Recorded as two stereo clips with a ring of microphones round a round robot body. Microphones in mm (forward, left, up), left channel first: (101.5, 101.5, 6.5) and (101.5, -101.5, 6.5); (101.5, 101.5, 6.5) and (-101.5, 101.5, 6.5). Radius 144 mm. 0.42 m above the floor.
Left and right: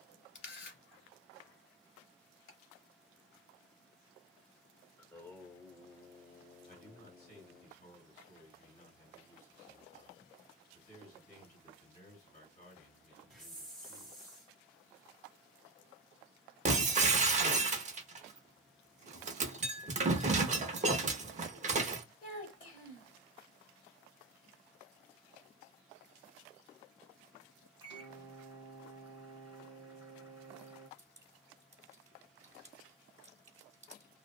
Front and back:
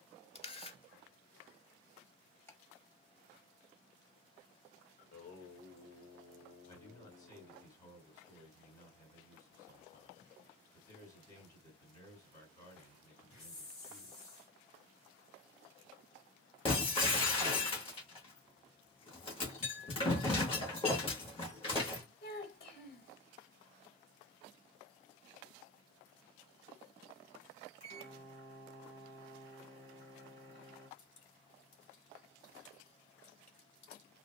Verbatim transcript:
I do not say that these horrible stories may not have the use of such, but there is a danger that the nerves of our guardians may be rendered too.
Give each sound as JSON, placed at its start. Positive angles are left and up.
{"t": 0.3, "sound": "a camera shutter", "azimuth_deg": 60, "distance_m": 1.5}
{"t": 2.5, "sound": "ticking", "azimuth_deg": 80, "distance_m": 1.0}
{"t": 5.0, "sound": "singing", "azimuth_deg": 15, "distance_m": 1.0}
{"t": 6.7, "sound": "a man speaking", "azimuth_deg": 65, "distance_m": 2.0}
{"t": 13.3, "sound": "a hiss", "azimuth_deg": 0, "distance_m": 1.5}
{"t": 16.6, "sound": "breaking glass", "azimuth_deg": -55, "distance_m": 0.7}
{"t": 22.2, "sound": "a child speaking", "azimuth_deg": 40, "distance_m": 1.1}
{"t": 27.8, "sound": "a microwave", "azimuth_deg": -160, "distance_m": 0.9}
{"t": 31.0, "sound": "dripping", "azimuth_deg": -35, "distance_m": 1.1}